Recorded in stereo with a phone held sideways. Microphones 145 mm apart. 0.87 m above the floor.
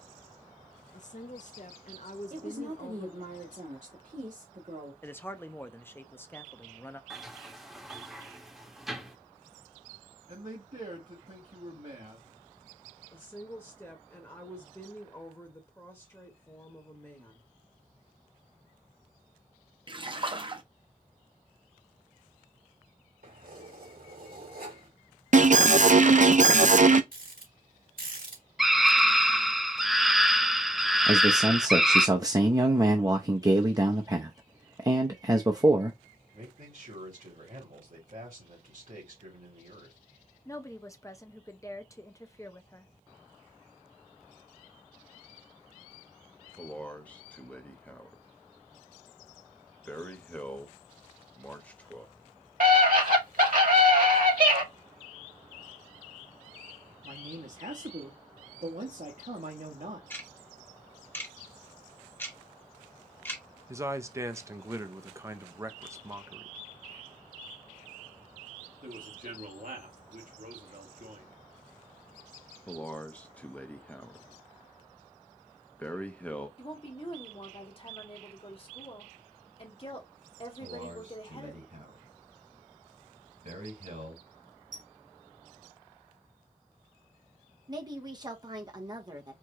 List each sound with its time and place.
0.9 s a woman speaking: 55° left (ahead or behind), 0.7 m
2.3 s a woman speaking: 55° right (ahead or behind), 1.9 m
5.0 s a man speaking: 15° left (ahead or behind), 0.7 m
7.1 s a sliding door: centre (ahead or behind), 1.0 m
10.3 s a man speaking: 55° right (ahead or behind), 2 m
13.1 s a woman speaking: 20° left (ahead or behind), 1.0 m
19.9 s a splash: 35° right (ahead or behind), 0.7 m
23.2 s keys jangling: 85° right, 2.5 m
25.3 s an alarm: 60° right (ahead or behind), 0.5 m
27.1 s a rattle: 85° right, 2.5 m
28.6 s a scream: centre (ahead or behind), 0.8 m
31.1 s a man speaking: 25° right (ahead or behind), 0.6 m
36.3 s a man speaking: 55° right (ahead or behind), 2.5 m
40.5 s a woman speaking: 20° left (ahead or behind), 0.6 m
46.6 s a man speaking: 10° left (ahead or behind), 1.0 m
52.6 s a scream: 70° right (ahead or behind), 2 m
57.0 s a man speaking: 55° right (ahead or behind), 1.1 m
60.1 s ticking: 15° left (ahead or behind), 1.0 m
63.7 s a man speaking: 20° right (ahead or behind), 0.5 m
68.8 s a man speaking: 70° right (ahead or behind), 1.9 m
72.7 s a man speaking: 10° left (ahead or behind), 0.8 m
76.6 s a woman speaking: 40° left (ahead or behind), 1.7 m
80.6 s a man speaking: 65° right (ahead or behind), 3 m
84.7 s a squeak: 65° right (ahead or behind), 3 m
87.7 s a woman speaking: 30° right (ahead or behind), 0.9 m